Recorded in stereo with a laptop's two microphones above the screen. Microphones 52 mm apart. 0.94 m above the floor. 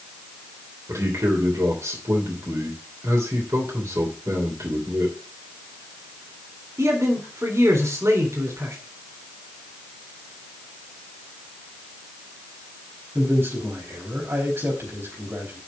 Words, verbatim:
But he carried it off splendidly, as he felt himself bound to admit. He had been for years a slave to his passion. Convinced of my error, I accepted his congratulations.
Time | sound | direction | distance
0.9 | a man speaking | 80° right | 3 m
6.8 | a man speaking | 65° right (ahead or behind) | 3.5 m
13.2 | a man speaking | 55° right (ahead or behind) | 4.5 m